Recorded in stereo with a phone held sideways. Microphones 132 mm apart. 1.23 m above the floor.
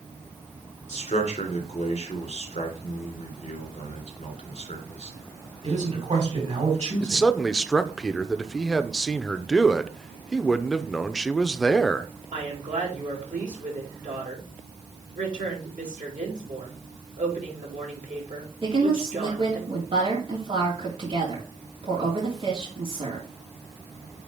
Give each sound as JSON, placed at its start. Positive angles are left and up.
{"t": 0.9, "sound": "a man speaking", "side_deg": 65, "distance_m": 3.0}
{"t": 5.6, "sound": "a man speaking", "side_deg": -60, "distance_m": 5.0}
{"t": 7.0, "sound": "a man speaking", "side_deg": 5, "distance_m": 0.6}
{"t": 12.3, "sound": "a woman speaking", "side_deg": -80, "distance_m": 3.5}
{"t": 18.6, "sound": "a woman speaking", "side_deg": -50, "distance_m": 2.5}